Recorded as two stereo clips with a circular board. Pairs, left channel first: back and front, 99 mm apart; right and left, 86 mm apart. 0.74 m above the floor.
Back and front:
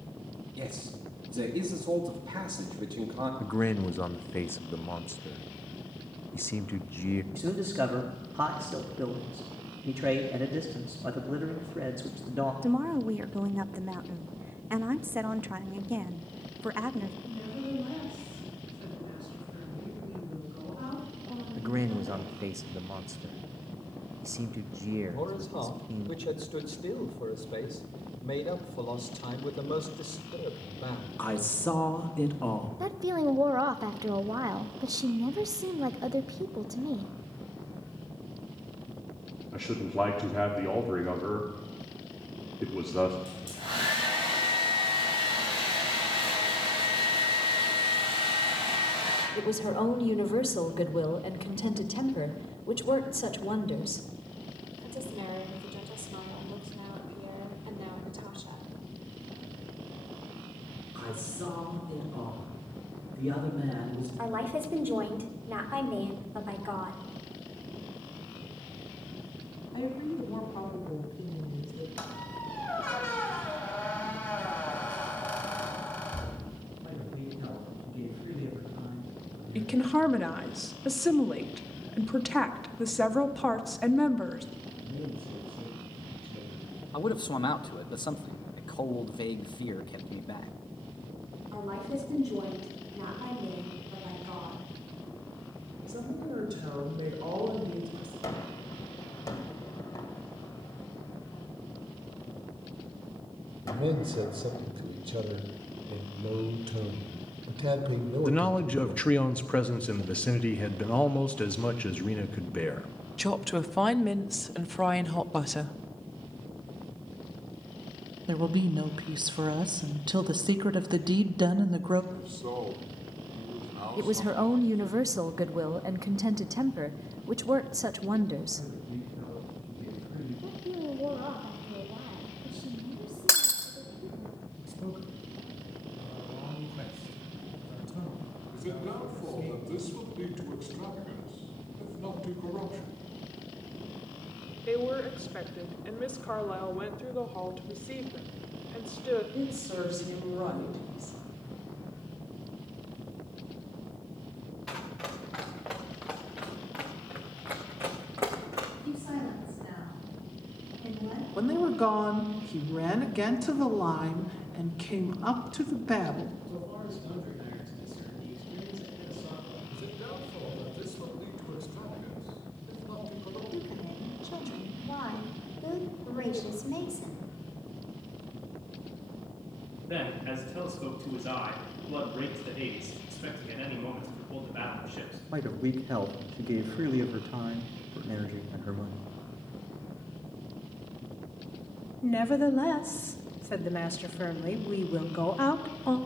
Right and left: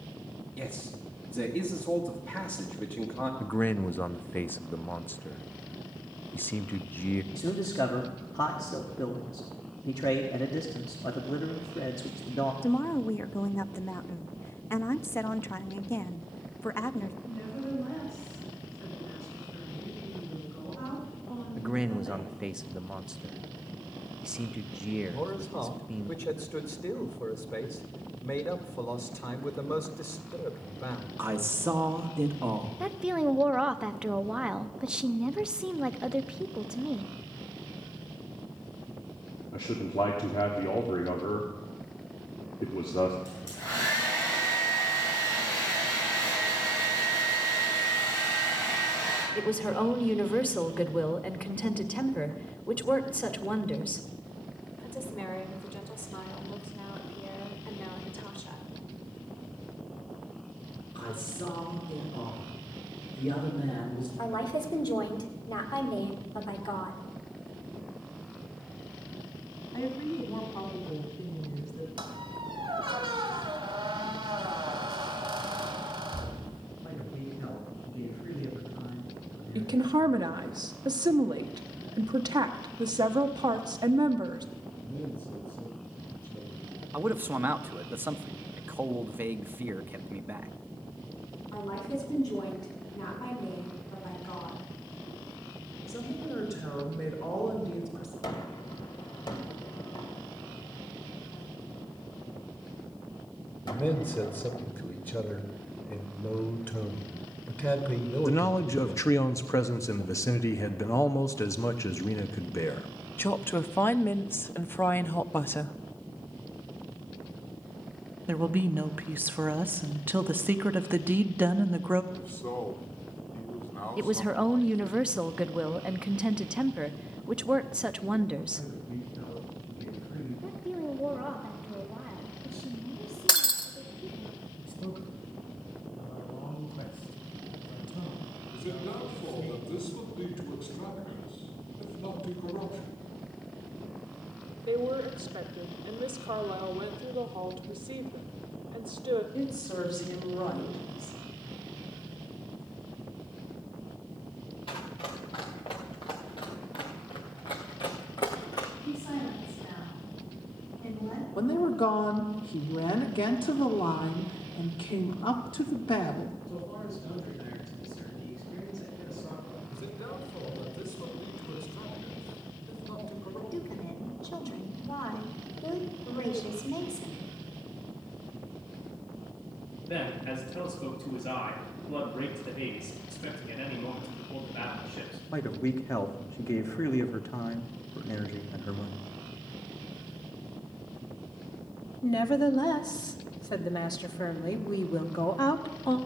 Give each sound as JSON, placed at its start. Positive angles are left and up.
{"t": 0.6, "sound": "a man speaking", "azimuth_deg": -20, "distance_m": 1.3}
{"t": 3.4, "sound": "a man speaking", "azimuth_deg": -135, "distance_m": 0.6}
{"t": 7.3, "sound": "a man speaking", "azimuth_deg": -60, "distance_m": 1.3}
{"t": 12.6, "sound": "a woman speaking", "azimuth_deg": -55, "distance_m": 0.5}
{"t": 17.2, "sound": "a woman speaking", "azimuth_deg": -40, "distance_m": 9.5}
{"t": 21.6, "sound": "a man speaking", "azimuth_deg": 15, "distance_m": 0.6}
{"t": 25.1, "sound": "a man speaking", "azimuth_deg": -150, "distance_m": 1.9}
{"t": 31.2, "sound": "a man speaking", "azimuth_deg": 125, "distance_m": 1.3}
{"t": 32.8, "sound": "a woman speaking", "azimuth_deg": 15, "distance_m": 0.6}
{"t": 39.5, "sound": "a man speaking", "azimuth_deg": -90, "distance_m": 1.5}
{"t": 43.2, "sound": "a hair dryer", "azimuth_deg": -40, "distance_m": 7.5}
{"t": 49.4, "sound": "a woman speaking", "azimuth_deg": -160, "distance_m": 1.6}
{"t": 54.8, "sound": "a woman speaking", "azimuth_deg": -20, "distance_m": 2.5}
{"t": 61.0, "sound": "a man speaking", "azimuth_deg": -70, "distance_m": 9.0}
{"t": 64.2, "sound": "a woman speaking", "azimuth_deg": -65, "distance_m": 2.5}
{"t": 69.7, "sound": "a woman speaking", "azimuth_deg": -135, "distance_m": 4.5}
{"t": 72.0, "sound": "a squeak", "azimuth_deg": 105, "distance_m": 1.3}
{"t": 76.8, "sound": "a man speaking", "azimuth_deg": -40, "distance_m": 8.0}
{"t": 79.5, "sound": "a woman speaking", "azimuth_deg": 90, "distance_m": 1.0}
{"t": 84.8, "sound": "a man speaking", "azimuth_deg": -30, "distance_m": 7.0}
{"t": 86.9, "sound": "a man speaking", "azimuth_deg": 155, "distance_m": 0.7}
{"t": 91.5, "sound": "a woman speaking", "azimuth_deg": -50, "distance_m": 7.0}
{"t": 95.9, "sound": "a woman speaking", "azimuth_deg": -35, "distance_m": 3.5}
{"t": 98.2, "sound": "a gunshot", "azimuth_deg": -125, "distance_m": 1.7}
{"t": 103.7, "sound": "a man speaking", "azimuth_deg": -20, "distance_m": 2.5}
{"t": 108.2, "sound": "a man speaking", "azimuth_deg": -110, "distance_m": 0.7}
{"t": 113.2, "sound": "a woman speaking", "azimuth_deg": -90, "distance_m": 0.5}
{"t": 118.3, "sound": "a woman speaking", "azimuth_deg": 30, "distance_m": 0.7}
{"t": 122.1, "sound": "a man speaking", "azimuth_deg": -25, "distance_m": 1.5}
{"t": 124.0, "sound": "a woman speaking", "azimuth_deg": 20, "distance_m": 0.5}
{"t": 128.6, "sound": "a man speaking", "azimuth_deg": -35, "distance_m": 8.5}
{"t": 130.4, "sound": "a woman speaking", "azimuth_deg": -5, "distance_m": 1.4}
{"t": 133.3, "sound": "breaking glass", "azimuth_deg": -120, "distance_m": 2.5}
{"t": 134.6, "sound": "a man speaking", "azimuth_deg": -90, "distance_m": 4.5}
{"t": 138.5, "sound": "a man speaking", "azimuth_deg": -85, "distance_m": 6.5}
{"t": 144.7, "sound": "a woman speaking", "azimuth_deg": 105, "distance_m": 1.3}
{"t": 149.3, "sound": "a woman speaking", "azimuth_deg": -55, "distance_m": 4.5}
{"t": 154.7, "sound": "running footsteps", "azimuth_deg": -95, "distance_m": 4.0}
{"t": 158.8, "sound": "a woman speaking", "azimuth_deg": -35, "distance_m": 7.0}
{"t": 161.3, "sound": "a woman speaking", "azimuth_deg": -90, "distance_m": 1.3}
{"t": 166.5, "sound": "a man speaking", "azimuth_deg": -45, "distance_m": 9.0}
{"t": 169.7, "sound": "a man speaking", "azimuth_deg": -125, "distance_m": 5.5}
{"t": 173.5, "sound": "a woman speaking", "azimuth_deg": -130, "distance_m": 3.0}
{"t": 179.9, "sound": "a man speaking", "azimuth_deg": -55, "distance_m": 9.5}
{"t": 185.3, "sound": "a man speaking", "azimuth_deg": -40, "distance_m": 1.1}
{"t": 192.0, "sound": "a woman speaking", "azimuth_deg": -115, "distance_m": 1.3}